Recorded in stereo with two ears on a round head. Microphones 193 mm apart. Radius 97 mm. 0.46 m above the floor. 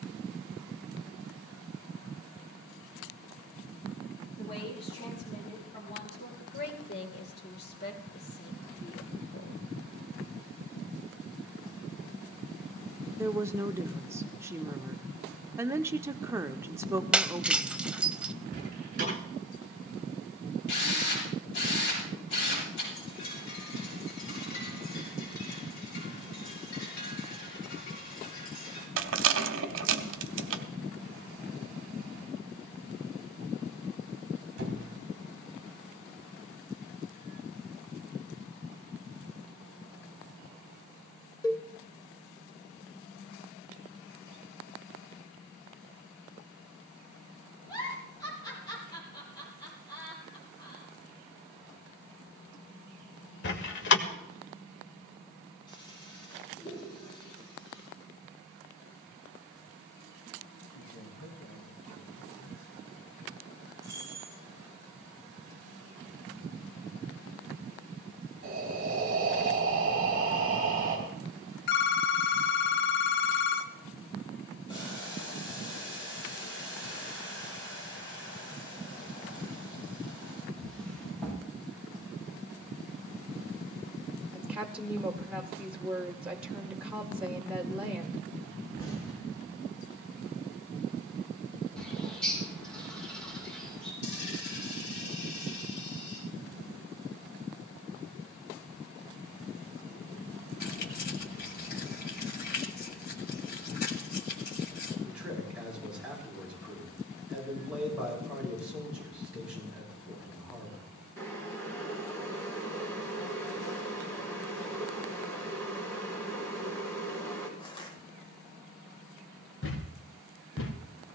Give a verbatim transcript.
The way it is transmitted from one to another. The great thing is to respect the sanctity of the bowl. There was no difference, she murmured, and then she took courage and spoke more openly. Captain Nemo pronounced these words, I turned to Conseil and Ned Land. The trick, as was afterwards proved, had been played by a party of soldiers stationed at the port in the harbor.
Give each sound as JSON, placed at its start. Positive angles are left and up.
{"t": 4.4, "sound": "a woman speaking", "side_deg": 25, "distance_m": 4.0}
{"t": 6.4, "sound": "a woman speaking", "side_deg": 50, "distance_m": 1.9}
{"t": 13.2, "sound": "a woman speaking", "side_deg": -15, "distance_m": 0.7}
{"t": 17.1, "sound": "breaking glass", "side_deg": -5, "distance_m": 0.5}
{"t": 18.5, "sound": "a door slam", "side_deg": -40, "distance_m": 8.0}
{"t": 20.7, "sound": "a drill", "side_deg": 55, "distance_m": 8.0}
{"t": 22.9, "sound": "a chime", "side_deg": 60, "distance_m": 7.5}
{"t": 29.0, "sound": "a rattle", "side_deg": -60, "distance_m": 1.1}
{"t": 34.6, "sound": "a squeak", "side_deg": -60, "distance_m": 1.9}
{"t": 41.4, "sound": "a cowbell", "side_deg": 20, "distance_m": 1.8}
{"t": 47.7, "sound": "a giggle", "side_deg": 20, "distance_m": 3.5}
{"t": 53.4, "sound": "a door slam", "side_deg": 55, "distance_m": 1.6}
{"t": 55.7, "sound": "a toilet flushing", "side_deg": 25, "distance_m": 7.5}
{"t": 60.6, "sound": "a man speaking", "side_deg": 55, "distance_m": 2.5}
{"t": 63.8, "sound": "keys jangling", "side_deg": -15, "distance_m": 6.0}
{"t": 68.4, "sound": "breathing", "side_deg": -40, "distance_m": 3.5}
{"t": 71.7, "sound": "a phone ringing", "side_deg": 50, "distance_m": 0.9}
{"t": 74.7, "sound": "boiling", "side_deg": 20, "distance_m": 9.0}
{"t": 80.5, "sound": "a drawer", "side_deg": 5, "distance_m": 9.0}
{"t": 84.3, "sound": "a woman speaking", "side_deg": -5, "distance_m": 1.1}
{"t": 88.7, "sound": "an explosion", "side_deg": 20, "distance_m": 7.5}
{"t": 91.8, "sound": "a bird", "side_deg": 5, "distance_m": 3.5}
{"t": 94.0, "sound": "a dropped coin", "side_deg": 55, "distance_m": 7.5}
{"t": 100.6, "sound": "keys jangling", "side_deg": 50, "distance_m": 1.9}
{"t": 105.0, "sound": "a man speaking", "side_deg": -5, "distance_m": 8.0}
{"t": 111.2, "sound": "boiling", "side_deg": 15, "distance_m": 4.5}
{"t": 117.6, "sound": "crushing", "side_deg": 20, "distance_m": 2.0}
{"t": 119.6, "sound": "a thud", "side_deg": 60, "distance_m": 3.5}